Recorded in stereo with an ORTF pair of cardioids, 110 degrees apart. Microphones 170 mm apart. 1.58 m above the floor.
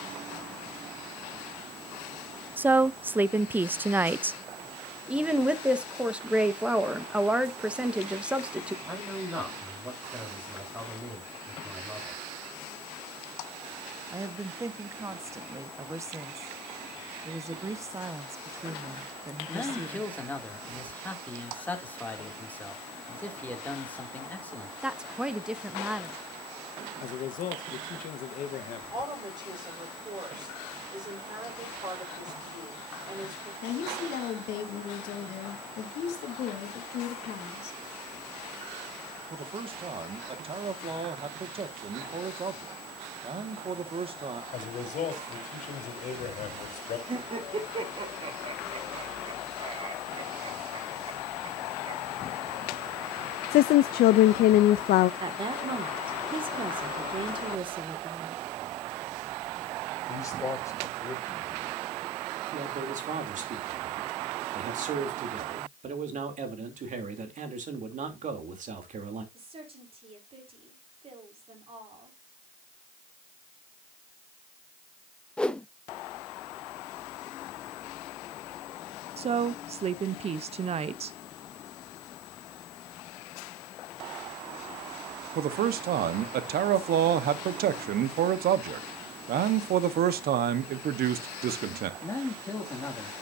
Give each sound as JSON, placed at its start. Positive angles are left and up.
{"t": 2.6, "sound": "a woman speaking", "azimuth_deg": -10, "distance_m": 0.5}
{"t": 5.1, "sound": "a woman speaking", "azimuth_deg": -5, "distance_m": 1.3}
{"t": 8.8, "sound": "a man speaking", "azimuth_deg": -10, "distance_m": 4.5}
{"t": 14.1, "sound": "a woman speaking", "azimuth_deg": -15, "distance_m": 1.3}
{"t": 19.5, "sound": "a man speaking", "azimuth_deg": 10, "distance_m": 2.5}
{"t": 24.8, "sound": "a woman speaking", "azimuth_deg": -5, "distance_m": 1.1}
{"t": 27.0, "sound": "a man speaking", "azimuth_deg": 55, "distance_m": 1.3}
{"t": 28.9, "sound": "a woman speaking", "azimuth_deg": -25, "distance_m": 6.0}
{"t": 33.6, "sound": "a woman speaking", "azimuth_deg": 65, "distance_m": 3.5}
{"t": 39.3, "sound": "a man speaking", "azimuth_deg": -30, "distance_m": 1.9}
{"t": 44.5, "sound": "a man speaking", "azimuth_deg": 50, "distance_m": 4.0}
{"t": 47.1, "sound": "laughter", "azimuth_deg": -30, "distance_m": 3.0}
{"t": 53.5, "sound": "a woman speaking", "azimuth_deg": 65, "distance_m": 0.5}
{"t": 55.2, "sound": "a woman speaking", "azimuth_deg": -30, "distance_m": 2.0}
{"t": 60.1, "sound": "a man speaking", "azimuth_deg": 20, "distance_m": 4.5}
{"t": 62.5, "sound": "a man speaking", "azimuth_deg": -45, "distance_m": 3.0}
{"t": 69.3, "sound": "a woman speaking", "azimuth_deg": -35, "distance_m": 5.0}
{"t": 75.4, "sound": "a whoosh", "azimuth_deg": 5, "distance_m": 0.5}
{"t": 79.2, "sound": "a woman speaking", "azimuth_deg": -35, "distance_m": 0.7}
{"t": 85.3, "sound": "a man speaking", "azimuth_deg": -65, "distance_m": 1.2}
{"t": 92.0, "sound": "a man speaking", "azimuth_deg": 15, "distance_m": 2.5}